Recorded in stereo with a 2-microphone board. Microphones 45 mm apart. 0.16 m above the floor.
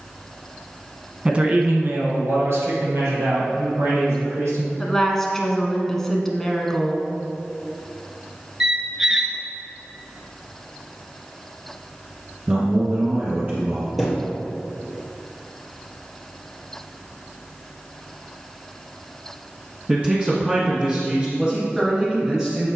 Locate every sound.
1.2 s a man speaking: 20° right (ahead or behind), 1.0 m; by 4.7 s 80° right, 5 m
4.8 s a woman speaking: 10° left (ahead or behind), 1.2 m
8.6 s a squeak: 10° right (ahead or behind), 0.6 m
12.5 s a man speaking: 40° right (ahead or behind), 1.4 m
14.0 s a thud: centre (ahead or behind), 1.9 m
19.9 s a man speaking: 30° right (ahead or behind), 1.4 m
21.4 s a man speaking: 15° right (ahead or behind), 1.8 m